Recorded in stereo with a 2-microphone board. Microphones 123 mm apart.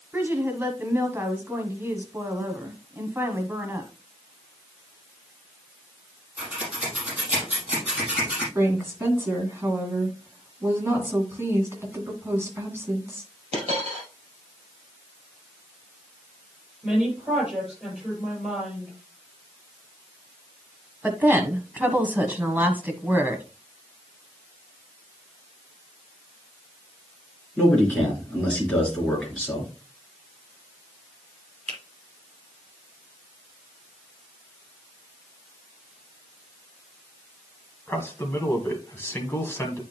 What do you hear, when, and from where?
0.1 s a woman speaking: 20° right (ahead or behind), 1.0 m
6.4 s scissors: 10° right (ahead or behind), 4 m
8.6 s a woman speaking: 20° right (ahead or behind), 2.0 m
13.5 s a dropped coin: 55° right (ahead or behind), 3 m
16.8 s a woman speaking: 10° right (ahead or behind), 5.5 m
21.0 s a woman speaking: 15° right (ahead or behind), 1.0 m
27.6 s a man speaking: 10° left (ahead or behind), 3 m
31.7 s a finger snap: 55° right (ahead or behind), 2.5 m
37.9 s a man speaking: 20° left (ahead or behind), 1.3 m